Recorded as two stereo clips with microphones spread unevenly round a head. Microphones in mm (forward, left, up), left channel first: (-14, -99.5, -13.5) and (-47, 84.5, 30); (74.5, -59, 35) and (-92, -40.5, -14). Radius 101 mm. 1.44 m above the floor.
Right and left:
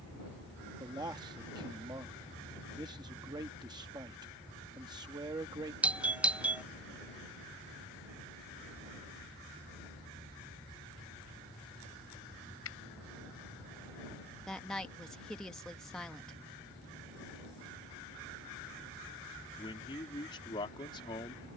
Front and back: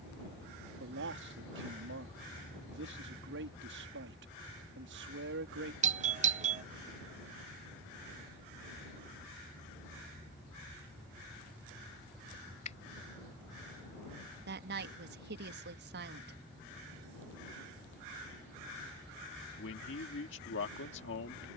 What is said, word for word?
Alas, said King Mark, this is a great despite, and swear a great That night was hideously silent. When he reached Rockland's home,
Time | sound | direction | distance
0.8 | a man speaking | 170° left | ?
5.8 | a doorbell | 170° right | ?
12.7 | a finger snap | 50° right | ?
14.5 | a woman speaking | 165° right | ?
19.6 | a man speaking | 10° right | ?